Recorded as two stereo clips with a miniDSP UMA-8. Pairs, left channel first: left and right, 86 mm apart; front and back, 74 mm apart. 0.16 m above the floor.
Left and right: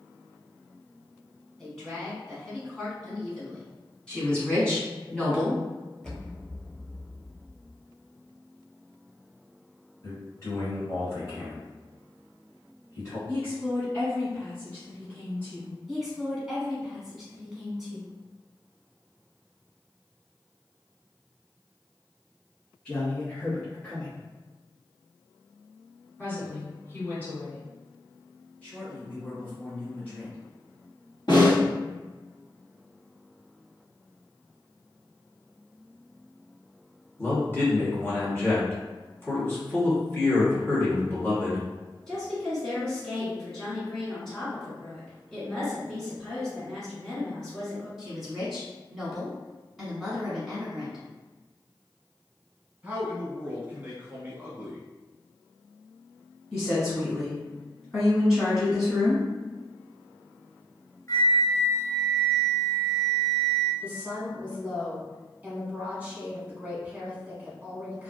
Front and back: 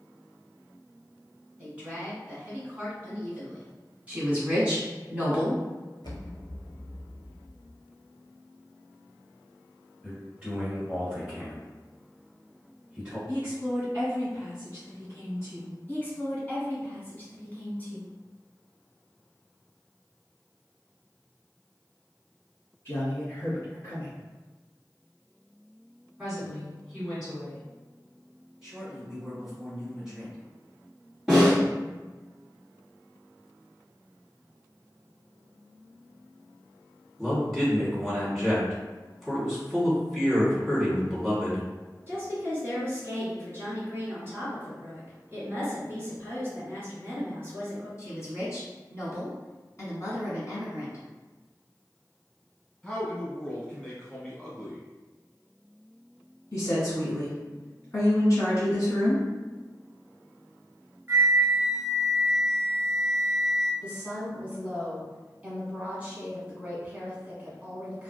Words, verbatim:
They dragged the heavy cart unevenly. She was rich, noble. They're doing all they can. He told He explored every passage that he came to. He explored every passage that he came to. Johnny and Herbert are coming. Presently, he went away. Shortly, we were before New Madrid. Love did make one abject, for it was full of fear of hurting the beloved. Just because there was skating for Johnny Green on top of the brook, it mustn't be supposed that Master Menemouse wasn't. She was rich, noble, and the mother of an emigrant. How in the world can they call me ugly? He said sweetly, "Are you in charge of this room?" The sun was low, and the broad shade of the great pear thicket already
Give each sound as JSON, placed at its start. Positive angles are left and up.
{"t": 1.6, "sound": "a woman speaking", "azimuth_deg": 165, "distance_m": 1.3}
{"t": 4.1, "sound": "a woman speaking", "azimuth_deg": 150, "distance_m": 1.3}
{"t": 6.0, "sound": "an explosion", "azimuth_deg": 5, "distance_m": 0.6}
{"t": 10.0, "sound": "a man speaking", "azimuth_deg": 115, "distance_m": 1.7}
{"t": 13.3, "sound": "a woman speaking", "azimuth_deg": 30, "distance_m": 1.4}
{"t": 15.9, "sound": "a woman speaking", "azimuth_deg": -10, "distance_m": 1.1}
{"t": 22.9, "sound": "a man speaking", "azimuth_deg": 25, "distance_m": 1.4}
{"t": 26.2, "sound": "a woman speaking", "azimuth_deg": 100, "distance_m": 1.6}
{"t": 28.6, "sound": "a man speaking", "azimuth_deg": 115, "distance_m": 1.5}
{"t": 31.3, "sound": "a snare drum", "azimuth_deg": 95, "distance_m": 1.5}
{"t": 37.2, "sound": "a man speaking", "azimuth_deg": 85, "distance_m": 1.3}
{"t": 42.1, "sound": "a woman speaking", "azimuth_deg": 165, "distance_m": 1.9}
{"t": 48.0, "sound": "a woman speaking", "azimuth_deg": 5, "distance_m": 1.2}
{"t": 52.8, "sound": "a man speaking", "azimuth_deg": -60, "distance_m": 1.0}
{"t": 56.5, "sound": "a woman speaking", "azimuth_deg": 10, "distance_m": 1.3}
{"t": 61.1, "sound": "a flute", "azimuth_deg": 130, "distance_m": 1.0}
{"t": 63.8, "sound": "a woman speaking", "azimuth_deg": -135, "distance_m": 1.0}